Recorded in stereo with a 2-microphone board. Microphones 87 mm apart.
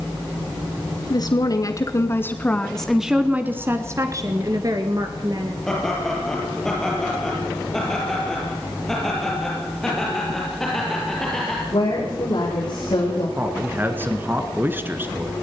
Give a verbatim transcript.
This morning I took them by surprise and showed my dissatisfaction in a very marked manner. Where is the ladder so long? Oh, we had some hot oysters for you.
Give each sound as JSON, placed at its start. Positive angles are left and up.
{"t": 1.1, "sound": "a woman speaking", "side_deg": 50, "distance_m": 1.8}
{"t": 5.7, "sound": "laughter", "side_deg": 5, "distance_m": 4.5}
{"t": 11.7, "sound": "a woman speaking", "side_deg": 55, "distance_m": 8.5}
{"t": 13.4, "sound": "a man speaking", "side_deg": -25, "distance_m": 2.0}